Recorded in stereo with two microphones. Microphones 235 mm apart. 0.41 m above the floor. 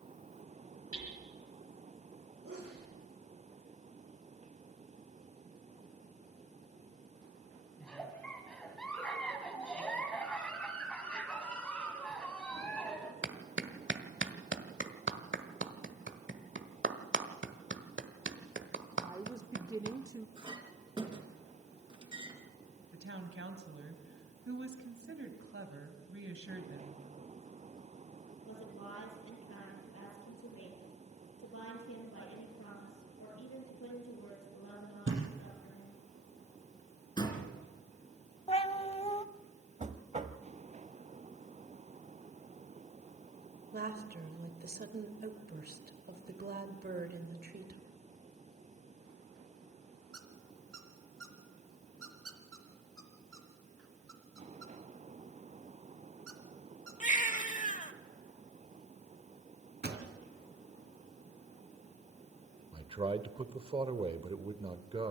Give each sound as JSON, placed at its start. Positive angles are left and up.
{"t": 0.9, "sound": "hammering", "side_deg": -75, "distance_m": 6.5}
{"t": 2.4, "sound": "a sneeze", "side_deg": -70, "distance_m": 9.0}
{"t": 7.8, "sound": "a giggle", "side_deg": 5, "distance_m": 3.0}
{"t": 13.2, "sound": "a clap", "side_deg": -55, "distance_m": 1.3}
{"t": 19.0, "sound": "a woman speaking", "side_deg": -15, "distance_m": 0.8}
{"t": 20.4, "sound": "a clink", "side_deg": -20, "distance_m": 3.0}
{"t": 22.9, "sound": "a woman speaking", "side_deg": -60, "distance_m": 2.5}
{"t": 28.4, "sound": "a woman speaking", "side_deg": 85, "distance_m": 7.5}
{"t": 35.1, "sound": "a thud", "side_deg": -55, "distance_m": 5.5}
{"t": 37.2, "sound": "a door slam", "side_deg": 20, "distance_m": 3.5}
{"t": 38.5, "sound": "a cat meowing", "side_deg": 25, "distance_m": 0.7}
{"t": 39.8, "sound": "knocking", "side_deg": -30, "distance_m": 1.2}
{"t": 43.7, "sound": "a woman speaking", "side_deg": -40, "distance_m": 2.0}
{"t": 50.1, "sound": "a squeak", "side_deg": -75, "distance_m": 3.0}
{"t": 57.0, "sound": "a baby crying", "side_deg": 35, "distance_m": 1.0}
{"t": 59.8, "sound": "a pop", "side_deg": -45, "distance_m": 3.0}
{"t": 62.7, "sound": "a man speaking", "side_deg": -25, "distance_m": 1.0}